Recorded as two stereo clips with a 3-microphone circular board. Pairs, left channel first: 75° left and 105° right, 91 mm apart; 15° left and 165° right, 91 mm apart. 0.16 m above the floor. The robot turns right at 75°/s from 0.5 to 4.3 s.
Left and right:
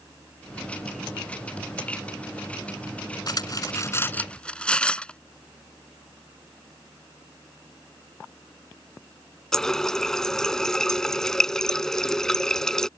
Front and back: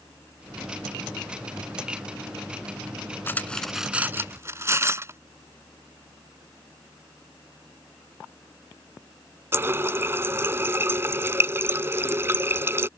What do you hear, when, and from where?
3.3 s cutlery clinking: 70° left; by 5.2 s 150° left
9.5 s a running tap: 155° left